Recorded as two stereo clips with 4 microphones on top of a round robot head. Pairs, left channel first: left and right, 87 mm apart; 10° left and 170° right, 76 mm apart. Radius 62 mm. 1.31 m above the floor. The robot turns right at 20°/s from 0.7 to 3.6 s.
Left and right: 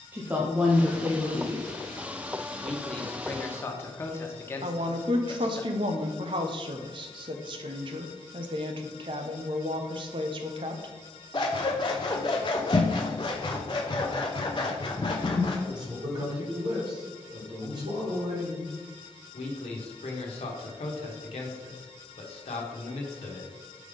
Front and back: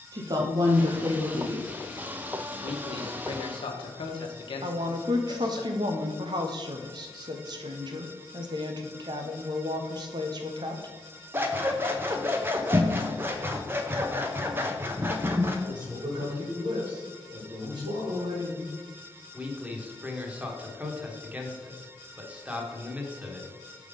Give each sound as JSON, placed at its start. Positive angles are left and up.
{"t": 0.1, "sound": "a woman speaking", "azimuth_deg": -160, "distance_m": 0.6}
{"t": 2.6, "sound": "a man speaking", "azimuth_deg": 5, "distance_m": 1.1}
{"t": 4.6, "sound": "a woman speaking", "azimuth_deg": -130, "distance_m": 0.6}
{"t": 11.3, "sound": "scissors", "azimuth_deg": 135, "distance_m": 0.6}
{"t": 15.7, "sound": "a man speaking", "azimuth_deg": -135, "distance_m": 1.8}
{"t": 19.3, "sound": "a man speaking", "azimuth_deg": 115, "distance_m": 1.3}